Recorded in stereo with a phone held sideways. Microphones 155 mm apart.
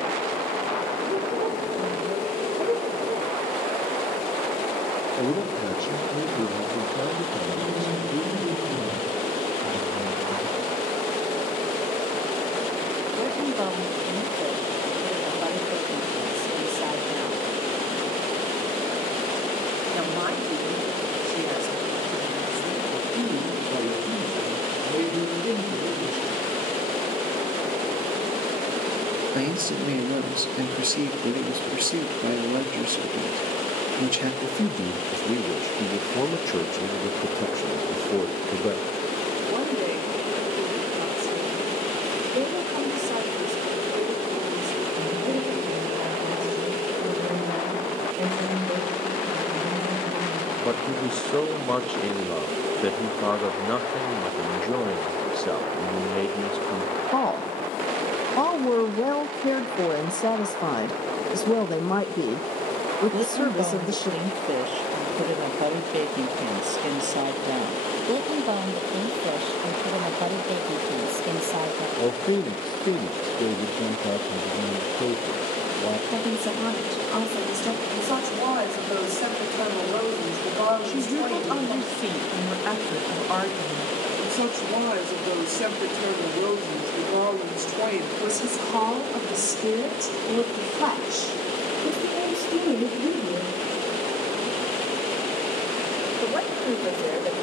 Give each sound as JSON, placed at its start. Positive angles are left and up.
{"t": 1.1, "sound": "a woman speaking", "side_deg": -50, "distance_m": 3.0}
{"t": 5.2, "sound": "a man speaking", "side_deg": 25, "distance_m": 1.2}
{"t": 7.5, "sound": "a man speaking", "side_deg": -70, "distance_m": 7.0}
{"t": 13.2, "sound": "a woman speaking", "side_deg": -15, "distance_m": 1.4}
{"t": 19.9, "sound": "a woman speaking", "side_deg": -30, "distance_m": 5.0}
{"t": 22.9, "sound": "a man speaking", "side_deg": -60, "distance_m": 6.0}
{"t": 29.3, "sound": "a man speaking", "side_deg": -65, "distance_m": 1.2}
{"t": 34.4, "sound": "a man speaking", "side_deg": 20, "distance_m": 0.7}
{"t": 39.5, "sound": "a woman speaking", "side_deg": -45, "distance_m": 2.0}
{"t": 45.0, "sound": "a woman speaking", "side_deg": -70, "distance_m": 5.0}
{"t": 50.6, "sound": "a man speaking", "side_deg": 5, "distance_m": 0.9}
{"t": 57.1, "sound": "a woman speaking", "side_deg": 25, "distance_m": 0.5}
{"t": 63.1, "sound": "a woman speaking", "side_deg": -50, "distance_m": 0.8}
{"t": 68.1, "sound": "a woman speaking", "side_deg": -40, "distance_m": 0.5}
{"t": 72.0, "sound": "a man speaking", "side_deg": 30, "distance_m": 0.6}
{"t": 76.1, "sound": "a woman speaking", "side_deg": -5, "distance_m": 1.5}
{"t": 77.9, "sound": "a woman speaking", "side_deg": -45, "distance_m": 6.0}
{"t": 80.8, "sound": "a woman speaking", "side_deg": -5, "distance_m": 1.4}
{"t": 84.2, "sound": "a woman speaking", "side_deg": -70, "distance_m": 1.7}
{"t": 88.2, "sound": "a woman speaking", "side_deg": -25, "distance_m": 3.5}
{"t": 91.8, "sound": "a woman speaking", "side_deg": -50, "distance_m": 7.0}
{"t": 96.2, "sound": "a woman speaking", "side_deg": 5, "distance_m": 3.5}